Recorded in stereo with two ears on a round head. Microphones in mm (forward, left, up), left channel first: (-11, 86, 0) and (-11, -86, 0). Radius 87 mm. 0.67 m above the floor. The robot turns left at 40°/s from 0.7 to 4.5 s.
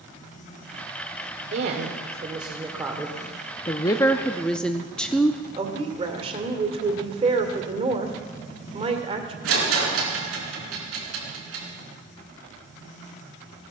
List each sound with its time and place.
1.5 s a woman speaking: 120° right, 1.7 m; by 3.1 s 175° left, 1.7 m
3.7 s a woman speaking: 40° left, 0.5 m; by 5.4 s 5° left, 0.5 m
5.6 s a woman speaking: 30° right (ahead or behind), 2 m
9.4 s a rattle: 90° right, 4.5 m